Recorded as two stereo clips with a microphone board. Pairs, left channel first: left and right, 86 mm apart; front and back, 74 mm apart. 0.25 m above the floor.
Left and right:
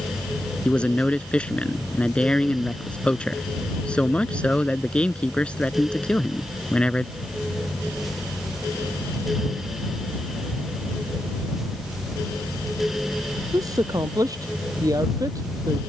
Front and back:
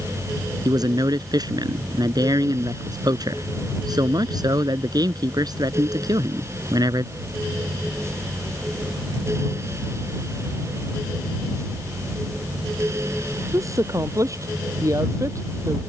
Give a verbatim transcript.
He was a noted fisherman and a daring and reckless poacher, so much so that the gamekeepers threatened to kill him whenever This accomplished the outfit. The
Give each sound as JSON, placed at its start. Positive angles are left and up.
{"t": 0.7, "sound": "a man speaking", "azimuth_deg": 165}
{"t": 13.5, "sound": "a woman speaking", "azimuth_deg": -135}